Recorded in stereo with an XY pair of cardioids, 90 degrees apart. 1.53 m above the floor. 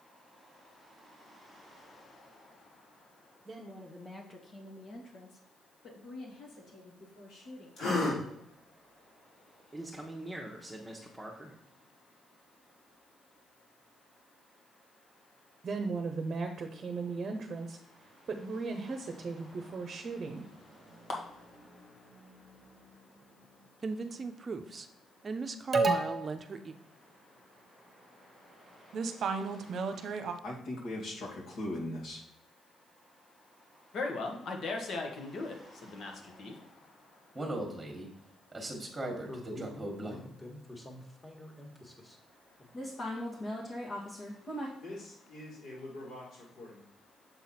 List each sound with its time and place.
3.5 s a woman speaking: 30° right, 1.0 m; by 7.7 s 75° left, 4.5 m
7.8 s a gasp: 65° left, 3.5 m
9.7 s a man speaking: 10° right, 1.1 m
15.6 s a woman speaking: 50° right, 0.8 m
21.1 s a clap: 55° left, 1.5 m
23.8 s a woman speaking: 45° right, 0.6 m
25.7 s an alarm: 40° right, 1.1 m
28.9 s a woman speaking: 70° right, 0.8 m
30.4 s a man speaking: 65° left, 2 m
33.9 s a man speaking: 60° left, 1.5 m
37.4 s a man speaking: 20° right, 1.6 m
39.3 s a man speaking: 15° left, 1.7 m
42.7 s a woman speaking: 45° left, 1.6 m
44.8 s a man speaking: 70° left, 4 m